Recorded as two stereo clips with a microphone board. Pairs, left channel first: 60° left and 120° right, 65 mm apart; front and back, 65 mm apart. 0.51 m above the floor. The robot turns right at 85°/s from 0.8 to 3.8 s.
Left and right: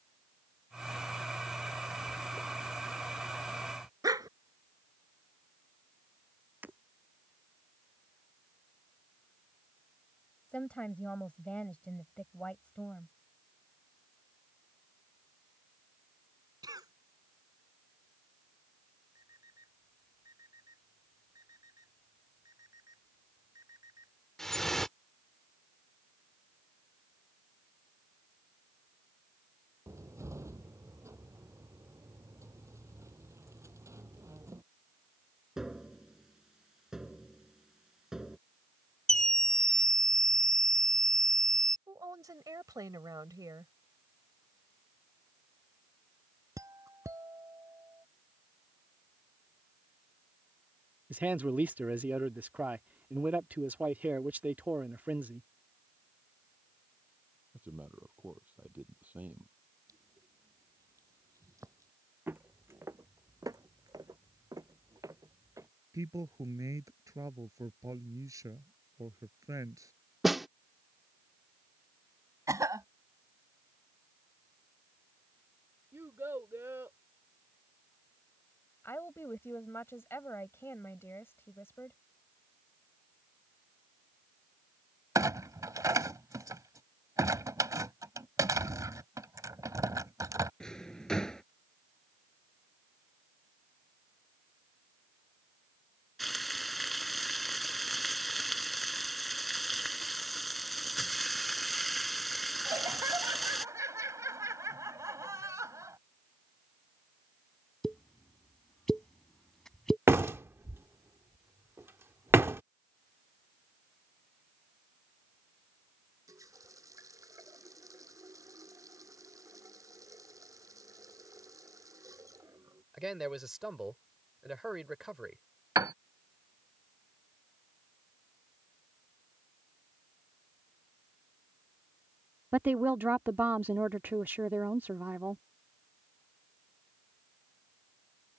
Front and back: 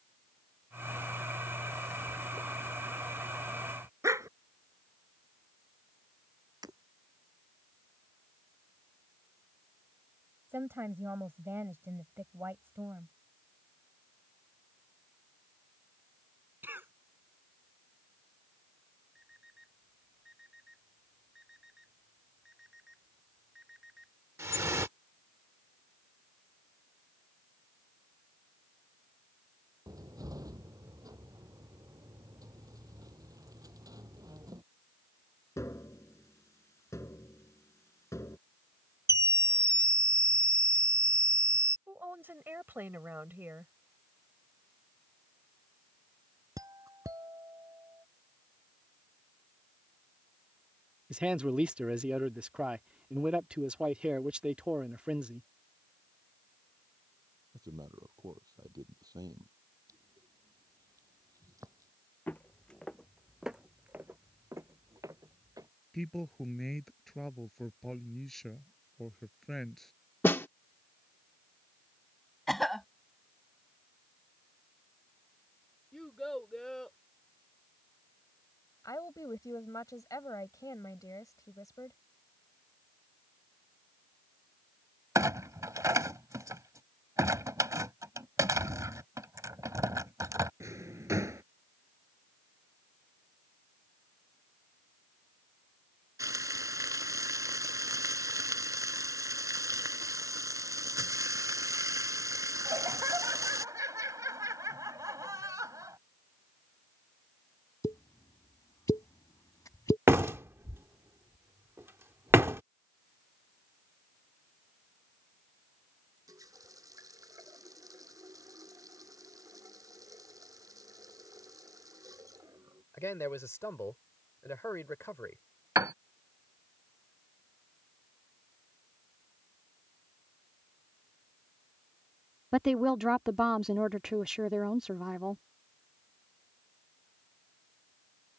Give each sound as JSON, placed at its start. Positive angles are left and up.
{"t": 4.0, "sound": "a dog barking", "azimuth_deg": -140}
{"t": 6.6, "sound": "breaking glass", "azimuth_deg": 180}
{"t": 10.5, "sound": "a woman speaking", "azimuth_deg": 130}
{"t": 16.6, "sound": "a cough", "azimuth_deg": -125}
{"t": 19.1, "sound": "an alarm clock", "azimuth_deg": -95}
{"t": 24.4, "sound": "dripping", "azimuth_deg": 145}
{"t": 29.9, "sound": "a cupboard door", "azimuth_deg": -160}
{"t": 35.6, "sound": "tapping", "azimuth_deg": -35}
{"t": 39.1, "sound": "a scream", "azimuth_deg": 145}
{"t": 41.9, "sound": "a woman speaking", "azimuth_deg": -125}
{"t": 46.6, "sound": "a doorbell", "azimuth_deg": -155}
{"t": 51.1, "sound": "a man speaking", "azimuth_deg": -130}
{"t": 57.5, "sound": "a man speaking", "azimuth_deg": 175}
{"t": 59.9, "sound": "crushing", "azimuth_deg": -150}
{"t": 62.3, "sound": "footsteps", "azimuth_deg": -60}
{"t": 65.9, "sound": "a man speaking", "azimuth_deg": -85}
{"t": 70.2, "sound": "a snare drum", "azimuth_deg": -30}
{"t": 72.5, "sound": "a cough", "azimuth_deg": -85}
{"t": 75.9, "sound": "a child speaking", "azimuth_deg": -80}
{"t": 78.8, "sound": "a woman speaking", "azimuth_deg": 15}
{"t": 85.2, "sound": "a clunk", "azimuth_deg": -145}
{"t": 90.6, "sound": "a drawer", "azimuth_deg": 140}
{"t": 96.2, "sound": "frying", "azimuth_deg": 150}
{"t": 102.7, "sound": "laughter", "azimuth_deg": -155}
{"t": 107.8, "sound": "a pop", "azimuth_deg": -20}
{"t": 110.1, "sound": "a door slam", "azimuth_deg": -150}
{"t": 116.3, "sound": "a running tap", "azimuth_deg": -150}
{"t": 122.9, "sound": "a man speaking", "azimuth_deg": -35}
{"t": 125.8, "sound": "a piano", "azimuth_deg": -145}
{"t": 132.5, "sound": "a woman speaking", "azimuth_deg": -105}